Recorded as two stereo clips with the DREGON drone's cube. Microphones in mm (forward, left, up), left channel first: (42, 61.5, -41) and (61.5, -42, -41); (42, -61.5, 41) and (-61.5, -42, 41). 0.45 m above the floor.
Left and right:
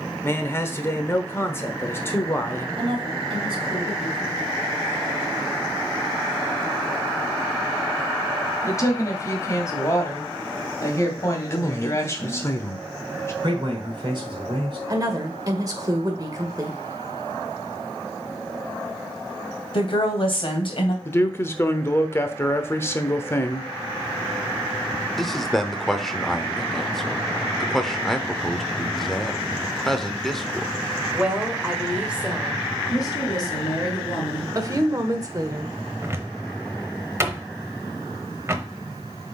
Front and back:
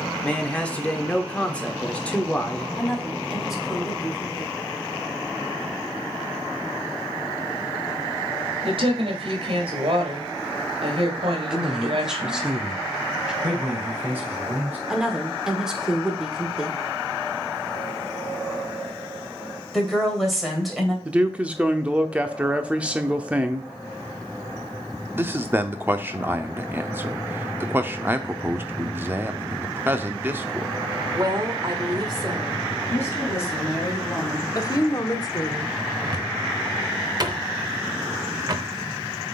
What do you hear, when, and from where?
0.2 s a man speaking: 60° left, 1.1 m
2.8 s a woman speaking: 100° right, 2 m
8.6 s a woman speaking: 155° left, 1.9 m
11.5 s a man speaking: 90° left, 0.8 m
13.4 s a man speaking: 120° right, 4 m
14.9 s a woman speaking: 110° right, 1.5 m
19.7 s a woman speaking: 80° left, 2.5 m
21.1 s a man speaking: 105° left, 0.8 m
25.1 s a man speaking: straight behind, 0.8 m
31.1 s a woman speaking: 155° right, 1.5 m
32.9 s a woman speaking: 50° left, 3 m
34.5 s a woman speaking: 45° right, 0.9 m
36.0 s a cupboard door: 140° right, 0.8 m